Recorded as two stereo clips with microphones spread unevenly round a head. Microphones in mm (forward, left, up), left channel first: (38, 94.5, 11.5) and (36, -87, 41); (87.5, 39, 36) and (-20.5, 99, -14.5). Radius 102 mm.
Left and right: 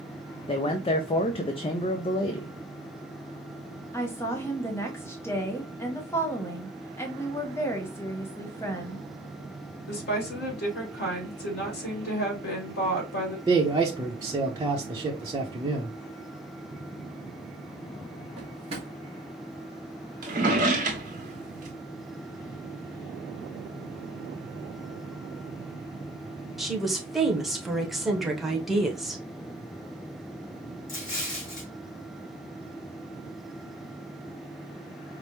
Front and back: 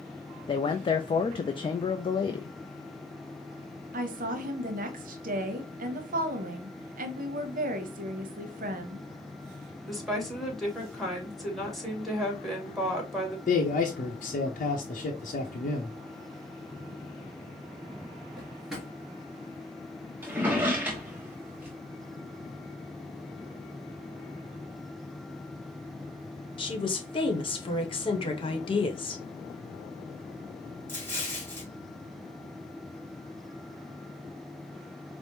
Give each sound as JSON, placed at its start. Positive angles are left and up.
{"t": 0.5, "sound": "a man speaking", "azimuth_deg": 30, "distance_m": 0.5}
{"t": 3.9, "sound": "a woman speaking", "azimuth_deg": 165, "distance_m": 0.7}
{"t": 9.9, "sound": "a woman speaking", "azimuth_deg": 55, "distance_m": 1.9}
{"t": 13.5, "sound": "a man speaking", "azimuth_deg": -20, "distance_m": 0.7}
{"t": 18.4, "sound": "a drawer", "azimuth_deg": -90, "distance_m": 1.1}
{"t": 20.2, "sound": "a drawer", "azimuth_deg": -115, "distance_m": 1.1}
{"t": 26.6, "sound": "a woman speaking", "azimuth_deg": -5, "distance_m": 1.0}
{"t": 30.9, "sound": "an explosion", "azimuth_deg": 40, "distance_m": 3.0}